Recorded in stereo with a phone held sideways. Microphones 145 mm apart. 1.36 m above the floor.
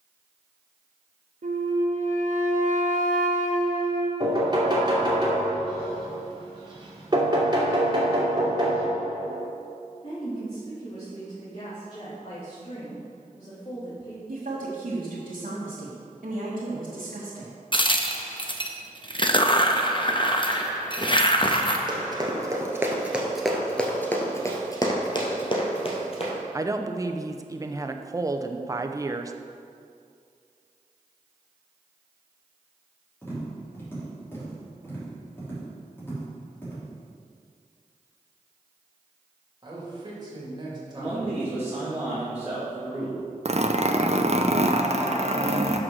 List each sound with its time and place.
1.4 s a flute: 60° right (ahead or behind), 1.0 m
4.2 s knocking: 30° right (ahead or behind), 2.5 m
10.0 s a woman speaking: 45° left (ahead or behind), 2.5 m
14.3 s a woman speaking: 70° right (ahead or behind), 1.8 m
17.7 s a crack: 35° left (ahead or behind), 0.7 m
21.9 s running footsteps: 35° right (ahead or behind), 1.6 m; by 26.3 s 45° left (ahead or behind), 2.5 m
26.5 s a woman speaking: 25° right (ahead or behind), 0.5 m
33.2 s tapping: 15° left (ahead or behind), 3.5 m
39.6 s a man speaking: 30° right (ahead or behind), 3 m
41.0 s a man speaking: 15° right (ahead or behind), 2 m
43.5 s a zipper: 45° right (ahead or behind), 0.6 m